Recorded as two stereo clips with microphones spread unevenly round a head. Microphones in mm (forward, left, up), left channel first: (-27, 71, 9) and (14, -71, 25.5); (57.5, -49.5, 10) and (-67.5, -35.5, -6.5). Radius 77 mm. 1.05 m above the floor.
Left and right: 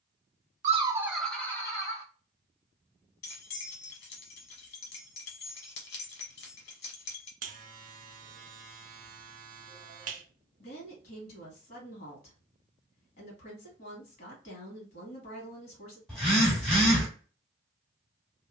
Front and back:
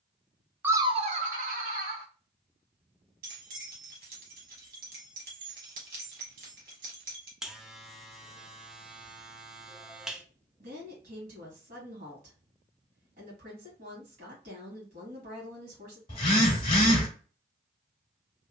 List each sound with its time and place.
0.6 s laughter: 115° right, 0.6 m; by 2.0 s 170° left, 1.5 m
3.2 s keys jangling: 130° left, 0.9 m
7.4 s a buzzer: 105° right, 0.6 m
10.6 s a woman speaking: 150° left, 1.4 m
16.1 s a phone buzzing: 15° left, 0.9 m